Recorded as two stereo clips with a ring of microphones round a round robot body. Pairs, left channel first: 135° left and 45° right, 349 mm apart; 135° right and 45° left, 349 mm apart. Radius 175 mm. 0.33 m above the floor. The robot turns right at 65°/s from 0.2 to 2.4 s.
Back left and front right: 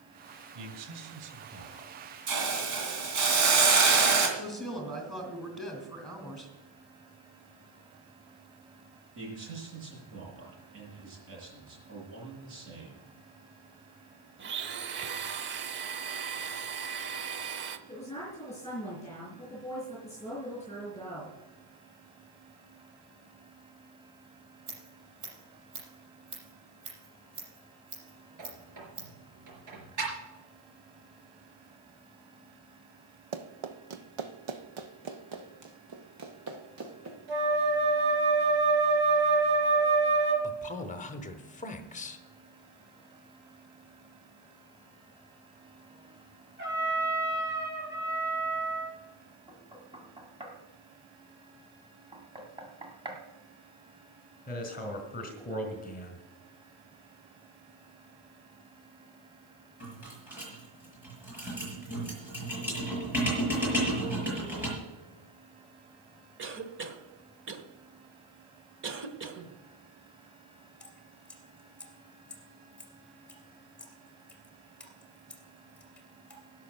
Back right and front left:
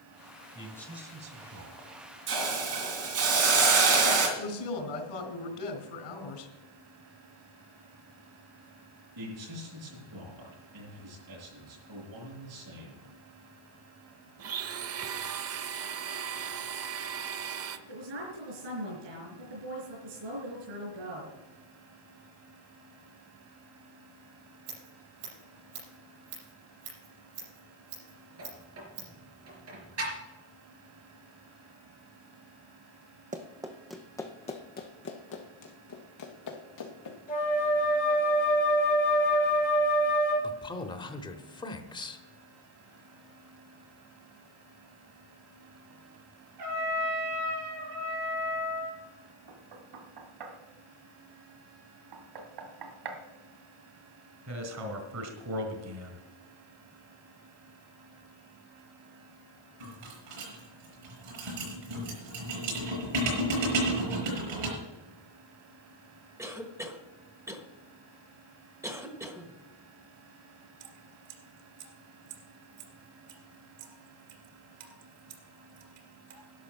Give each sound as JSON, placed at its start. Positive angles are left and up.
{"t": 0.6, "sound": "a man speaking", "azimuth_deg": -65, "distance_m": 2.5}
{"t": 2.3, "sound": "a hiss", "azimuth_deg": -15, "distance_m": 2.5}
{"t": 4.4, "sound": "a woman speaking", "azimuth_deg": -135, "distance_m": 3.0}
{"t": 9.2, "sound": "a man speaking", "azimuth_deg": 10, "distance_m": 7.0}
{"t": 14.4, "sound": "a blender", "azimuth_deg": 5, "distance_m": 0.8}
{"t": 17.9, "sound": "a woman speaking", "azimuth_deg": 50, "distance_m": 5.0}
{"t": 24.7, "sound": "scissors", "azimuth_deg": -5, "distance_m": 6.5}
{"t": 28.4, "sound": "a squeak", "azimuth_deg": -5, "distance_m": 4.0}
{"t": 33.3, "sound": "running footsteps", "azimuth_deg": -25, "distance_m": 1.3}
{"t": 37.3, "sound": "a flute", "azimuth_deg": -70, "distance_m": 3.0}
{"t": 40.4, "sound": "a man speaking", "azimuth_deg": 165, "distance_m": 1.0}
{"t": 46.6, "sound": "a trumpet", "azimuth_deg": 15, "distance_m": 5.0}
{"t": 49.5, "sound": "knocking", "azimuth_deg": 30, "distance_m": 1.7}
{"t": 54.5, "sound": "a man speaking", "azimuth_deg": 75, "distance_m": 1.8}
{"t": 59.8, "sound": "a rattle", "azimuth_deg": 40, "distance_m": 6.5}
{"t": 66.4, "sound": "a cough", "azimuth_deg": -30, "distance_m": 1.4}
{"t": 70.8, "sound": "dripping", "azimuth_deg": 50, "distance_m": 2.5}